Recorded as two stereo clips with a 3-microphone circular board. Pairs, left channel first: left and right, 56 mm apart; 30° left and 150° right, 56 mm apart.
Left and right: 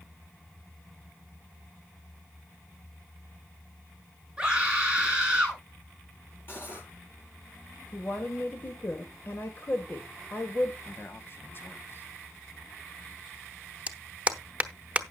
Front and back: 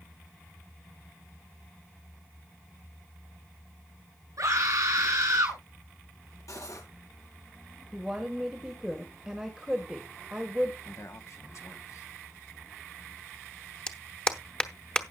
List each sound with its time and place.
4.4 s a scream: 165° right, 8.5 m
6.5 s cutlery clinking: 35° left, 7 m
7.9 s a woman speaking: 130° left, 1.8 m
10.8 s a man speaking: 45° left, 2.5 m
13.9 s a clap: 35° right, 1.0 m